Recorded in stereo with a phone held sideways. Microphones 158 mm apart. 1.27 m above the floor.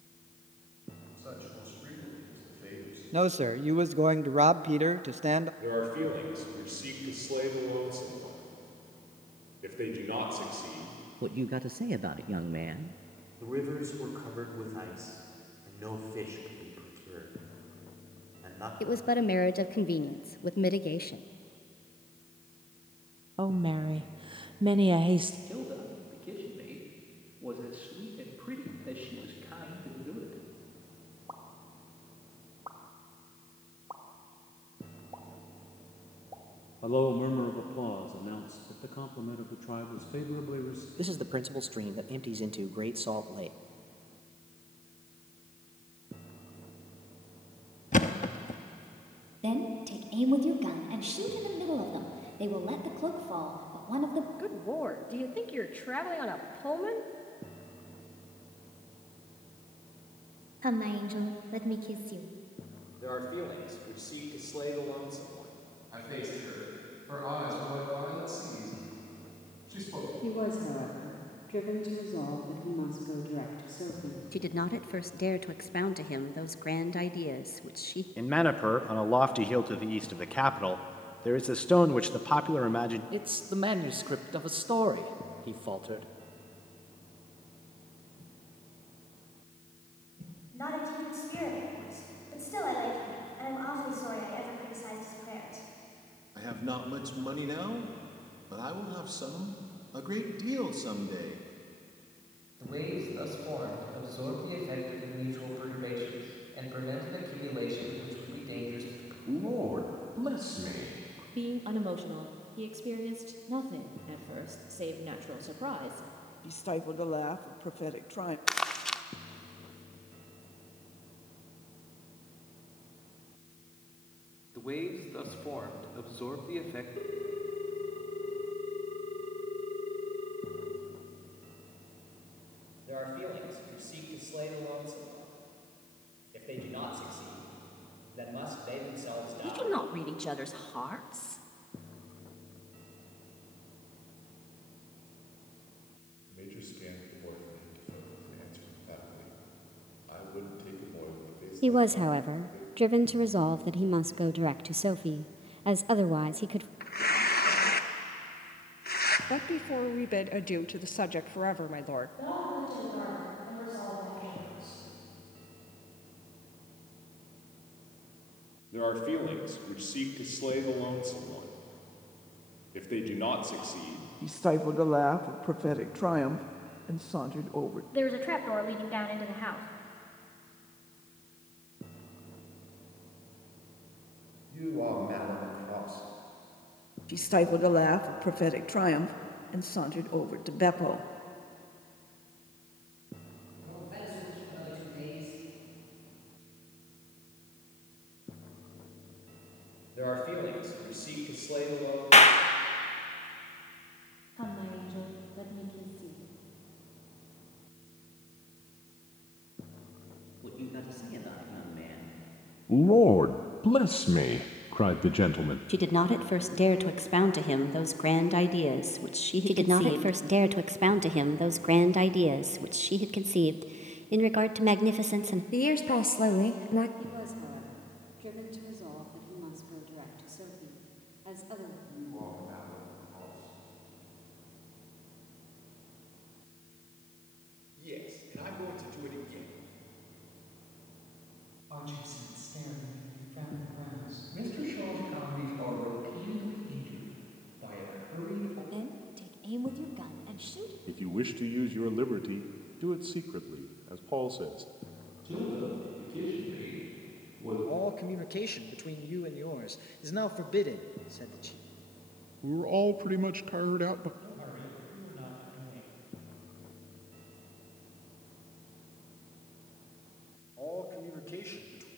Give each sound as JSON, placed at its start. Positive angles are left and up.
{"t": 1.2, "sound": "a man speaking", "side_deg": -15, "distance_m": 7.0}
{"t": 3.1, "sound": "a man speaking", "side_deg": -45, "distance_m": 0.5}
{"t": 5.6, "sound": "a man speaking", "side_deg": -80, "distance_m": 4.5}
{"t": 11.2, "sound": "a man speaking", "side_deg": -70, "distance_m": 0.5}
{"t": 13.4, "sound": "a man speaking", "side_deg": -20, "distance_m": 4.5}
{"t": 18.8, "sound": "a woman speaking", "side_deg": 75, "distance_m": 0.7}
{"t": 23.4, "sound": "a woman speaking", "side_deg": -35, "distance_m": 0.5}
{"t": 25.5, "sound": "a man speaking", "side_deg": -10, "distance_m": 3.0}
{"t": 31.3, "sound": "a pop", "side_deg": -30, "distance_m": 1.7}
{"t": 36.8, "sound": "a man speaking", "side_deg": 50, "distance_m": 1.3}
{"t": 41.0, "sound": "a man speaking", "side_deg": -35, "distance_m": 0.9}
{"t": 47.9, "sound": "a thud", "side_deg": 55, "distance_m": 1.0}
{"t": 49.4, "sound": "a woman speaking", "side_deg": -45, "distance_m": 2.5}
{"t": 54.4, "sound": "a woman speaking", "side_deg": 10, "distance_m": 1.6}
{"t": 60.6, "sound": "a woman speaking", "side_deg": -65, "distance_m": 2.0}
{"t": 63.0, "sound": "a man speaking", "side_deg": 25, "distance_m": 4.0}
{"t": 65.9, "sound": "a man speaking", "side_deg": -25, "distance_m": 9.5}
{"t": 70.2, "sound": "a woman speaking", "side_deg": 50, "distance_m": 2.5}
{"t": 74.3, "sound": "a woman speaking", "side_deg": 75, "distance_m": 0.9}
{"t": 78.2, "sound": "a man speaking", "side_deg": 5, "distance_m": 0.9}
{"t": 83.1, "sound": "a man speaking", "side_deg": -35, "distance_m": 1.3}
{"t": 88.2, "sound": "a whoosh", "side_deg": -75, "distance_m": 6.5}
{"t": 90.5, "sound": "a woman speaking", "side_deg": 15, "distance_m": 6.5}
{"t": 96.3, "sound": "a man speaking", "side_deg": -25, "distance_m": 2.5}
{"t": 102.6, "sound": "a man speaking", "side_deg": -25, "distance_m": 6.5}
{"t": 109.2, "sound": "a man speaking", "side_deg": -25, "distance_m": 2.5}
{"t": 111.3, "sound": "a woman speaking", "side_deg": -45, "distance_m": 1.6}
{"t": 116.4, "sound": "a woman speaking", "side_deg": 40, "distance_m": 1.0}
{"t": 118.5, "sound": "crumpling", "side_deg": 5, "distance_m": 0.9}
{"t": 124.5, "sound": "a man speaking", "side_deg": 10, "distance_m": 3.0}
{"t": 127.0, "sound": "a ringtone", "side_deg": 50, "distance_m": 1.6}
{"t": 132.9, "sound": "a man speaking", "side_deg": -55, "distance_m": 5.5}
{"t": 139.4, "sound": "a woman speaking", "side_deg": 5, "distance_m": 1.7}
{"t": 146.3, "sound": "a man speaking", "side_deg": 65, "distance_m": 5.0}
{"t": 151.6, "sound": "a woman speaking", "side_deg": -40, "distance_m": 0.6}
{"t": 156.8, "sound": "tearing paper", "side_deg": 80, "distance_m": 1.0}
{"t": 159.3, "sound": "a woman speaking", "side_deg": 60, "distance_m": 0.7}
{"t": 162.2, "sound": "a woman speaking", "side_deg": 70, "distance_m": 7.5}
{"t": 168.7, "sound": "a man speaking", "side_deg": 55, "distance_m": 2.5}
{"t": 174.2, "sound": "a woman speaking", "side_deg": -5, "distance_m": 0.7}
{"t": 177.9, "sound": "a woman speaking", "side_deg": 10, "distance_m": 2.5}
{"t": 184.5, "sound": "a man speaking", "side_deg": -75, "distance_m": 4.5}
{"t": 187.1, "sound": "a woman speaking", "side_deg": 70, "distance_m": 1.1}
{"t": 193.6, "sound": "a man speaking", "side_deg": -90, "distance_m": 9.0}
{"t": 199.9, "sound": "a man speaking", "side_deg": 75, "distance_m": 6.0}
{"t": 202.1, "sound": "a clap", "side_deg": 45, "distance_m": 1.2}
{"t": 204.4, "sound": "a woman speaking", "side_deg": 35, "distance_m": 3.0}
{"t": 210.4, "sound": "a man speaking", "side_deg": 80, "distance_m": 3.0}
{"t": 212.7, "sound": "a man speaking", "side_deg": 35, "distance_m": 0.6}
{"t": 215.7, "sound": "a woman speaking", "side_deg": 45, "distance_m": 1.1}
{"t": 219.5, "sound": "a woman speaking", "side_deg": -45, "distance_m": 0.9}
{"t": 225.5, "sound": "a woman speaking", "side_deg": 65, "distance_m": 0.9}
{"t": 227.0, "sound": "a woman speaking", "side_deg": -40, "distance_m": 3.0}
{"t": 231.8, "sound": "a man speaking", "side_deg": -20, "distance_m": 8.5}
{"t": 237.8, "sound": "a man speaking", "side_deg": -75, "distance_m": 4.5}
{"t": 241.7, "sound": "a woman speaking", "side_deg": -45, "distance_m": 6.0}
{"t": 244.3, "sound": "a man speaking", "side_deg": -75, "distance_m": 7.5}
{"t": 248.7, "sound": "a woman speaking", "side_deg": -35, "distance_m": 1.6}
{"t": 250.9, "sound": "a man speaking", "side_deg": -30, "distance_m": 1.3}
{"t": 255.2, "sound": "a man speaking", "side_deg": -30, "distance_m": 10.0}
{"t": 257.7, "sound": "a man speaking", "side_deg": 85, "distance_m": 1.1}
{"t": 262.4, "sound": "a man speaking", "side_deg": -65, "distance_m": 0.6}
{"t": 264.2, "sound": "a man speaking", "side_deg": -55, "distance_m": 7.5}
{"t": 270.6, "sound": "a man speaking", "side_deg": 20, "distance_m": 2.5}